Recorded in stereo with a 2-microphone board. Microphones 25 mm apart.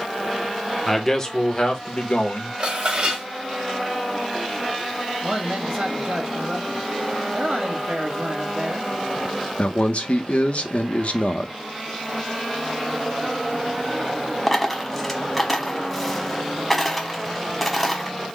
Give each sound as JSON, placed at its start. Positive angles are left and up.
{"t": 0.9, "sound": "a man speaking", "side_deg": 5, "distance_m": 0.8}
{"t": 2.6, "sound": "dishes clattering", "side_deg": -40, "distance_m": 1.6}
{"t": 5.2, "sound": "a man speaking", "side_deg": -70, "distance_m": 1.5}
{"t": 9.6, "sound": "a man speaking", "side_deg": 60, "distance_m": 0.7}
{"t": 14.5, "sound": "a dropped coin", "side_deg": 5, "distance_m": 1.0}